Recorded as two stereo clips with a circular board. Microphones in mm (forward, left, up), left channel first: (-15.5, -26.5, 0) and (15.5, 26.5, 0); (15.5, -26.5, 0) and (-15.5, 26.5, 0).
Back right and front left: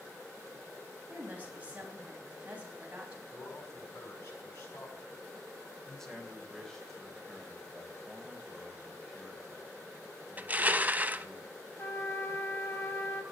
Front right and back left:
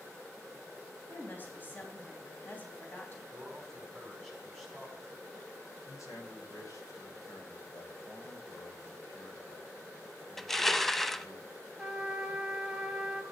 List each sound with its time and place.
1.1 s a woman speaking: 5° right, 4 m
3.3 s a man speaking: 150° right, 5 m
5.9 s a man speaking: 40° right, 3 m
10.4 s crushing: 25° left, 0.6 m
11.8 s a trumpet: 160° right, 1.5 m